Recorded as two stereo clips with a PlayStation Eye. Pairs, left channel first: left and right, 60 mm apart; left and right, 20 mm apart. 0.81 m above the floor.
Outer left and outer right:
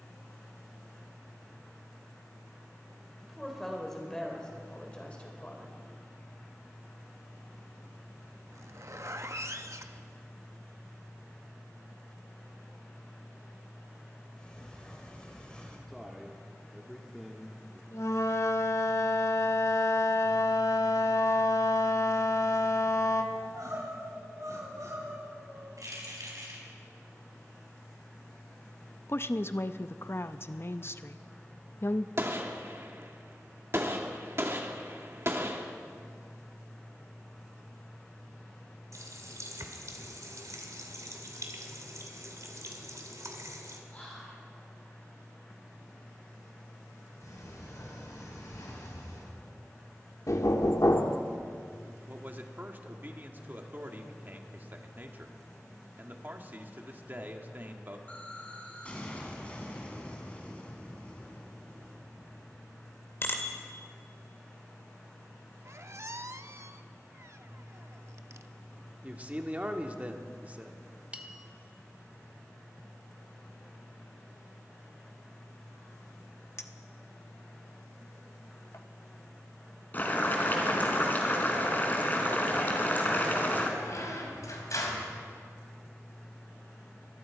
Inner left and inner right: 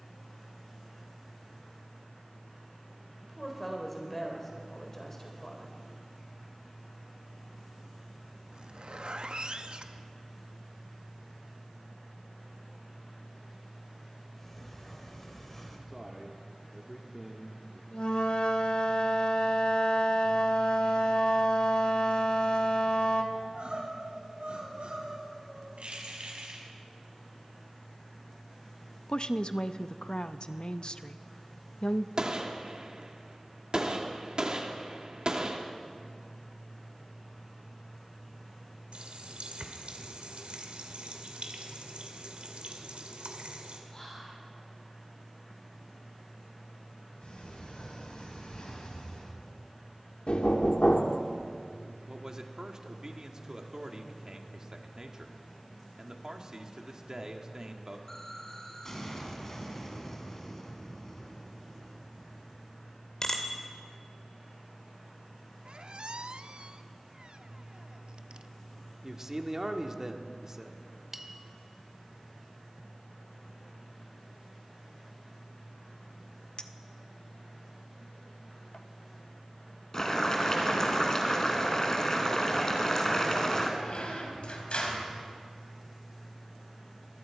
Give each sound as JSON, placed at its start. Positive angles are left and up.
{"t": 3.2, "sound": "a woman speaking", "side_deg": 0, "distance_m": 4.0}
{"t": 8.5, "sound": "a zipper", "side_deg": -55, "distance_m": 1.0}
{"t": 14.4, "sound": "a sliding door", "side_deg": 15, "distance_m": 3.5}
{"t": 15.9, "sound": "a man speaking", "side_deg": 0, "distance_m": 1.8}
{"t": 17.9, "sound": "a flute", "side_deg": 60, "distance_m": 1.8}
{"t": 23.3, "sound": "crying", "side_deg": -90, "distance_m": 9.5}
{"t": 25.8, "sound": "keys jangling", "side_deg": -80, "distance_m": 5.0}
{"t": 29.1, "sound": "a woman speaking", "side_deg": 45, "distance_m": 0.7}
{"t": 32.2, "sound": "a gunshot", "side_deg": -45, "distance_m": 2.0}
{"t": 38.9, "sound": "a running tap", "side_deg": -70, "distance_m": 2.0}
{"t": 43.9, "sound": "whispering", "side_deg": 25, "distance_m": 3.0}
{"t": 47.2, "sound": "a sliding door", "side_deg": 75, "distance_m": 5.0}
{"t": 50.3, "sound": "knocking", "side_deg": 65, "distance_m": 1.5}
{"t": 52.1, "sound": "a man speaking", "side_deg": -35, "distance_m": 1.8}
{"t": 58.1, "sound": "an explosion", "side_deg": 25, "distance_m": 3.5}
{"t": 63.2, "sound": "a bicycle bell", "side_deg": 40, "distance_m": 2.5}
{"t": 65.7, "sound": "a squeak", "side_deg": -55, "distance_m": 0.7}
{"t": 69.0, "sound": "a man speaking", "side_deg": -25, "distance_m": 1.6}
{"t": 71.1, "sound": "a bell", "side_deg": -20, "distance_m": 1.3}
{"t": 76.6, "sound": "a clink", "side_deg": 50, "distance_m": 1.0}
{"t": 79.9, "sound": "boiling", "side_deg": 30, "distance_m": 3.0}
{"t": 83.8, "sound": "a squeak", "side_deg": 65, "distance_m": 3.5}